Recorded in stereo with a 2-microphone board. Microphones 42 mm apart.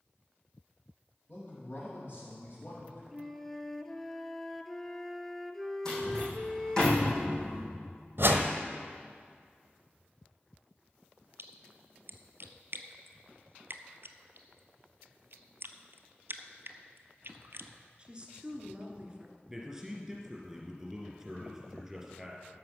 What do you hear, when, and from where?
1.3 s a man speaking: 40° left (ahead or behind), 4.5 m
3.1 s a flute: 5° left (ahead or behind), 0.5 m
5.8 s a door slam: 15° left (ahead or behind), 4.5 m
8.2 s a whoosh: 60° right (ahead or behind), 1.0 m
11.4 s a splash: 65° right (ahead or behind), 0.6 m
18.0 s a woman speaking: 25° right (ahead or behind), 1.5 m
19.5 s a man speaking: 10° right (ahead or behind), 2.5 m